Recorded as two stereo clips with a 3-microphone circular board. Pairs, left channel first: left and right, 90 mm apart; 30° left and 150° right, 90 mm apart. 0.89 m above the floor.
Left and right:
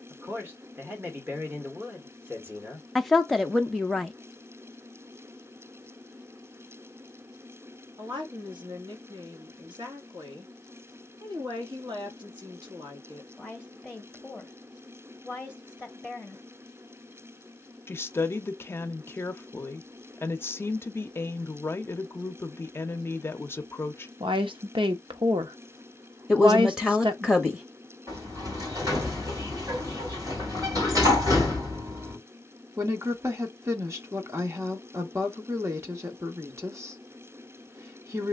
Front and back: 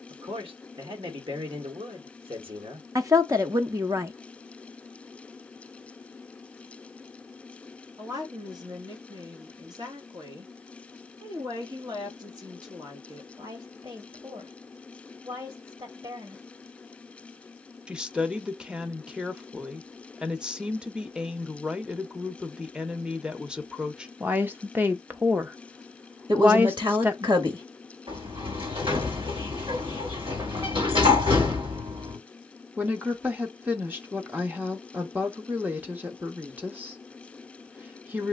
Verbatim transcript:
Of course, the head may be buried in the wood, said Xena. I felt that it wouldn't be right. Aladdin isn't a nickname exactly. Anyway, he laughed and seemed to like it. Why is the babe poor? Why is the step barren? She studied the cannon carefully, and it seemed to be aimed right at a group of the enemy that was approaching. Why is the babe poor? It was Why a metallic cubby. When Agrippa had finished what I have above related at Berytus, he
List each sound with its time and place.
0.1 s a man speaking: 155° right, 1.6 m
3.0 s a woman speaking: straight behind, 0.5 m
8.0 s a woman speaking: 115° right, 1.8 m
13.4 s a woman speaking: 170° right, 1.6 m
17.9 s a woman speaking: 135° left, 0.7 m
24.2 s a woman speaking: 80° right, 0.7 m
26.3 s a woman speaking: 170° right, 1.4 m
28.1 s a sliding door: 135° right, 2.5 m
32.8 s a woman speaking: 100° right, 1.0 m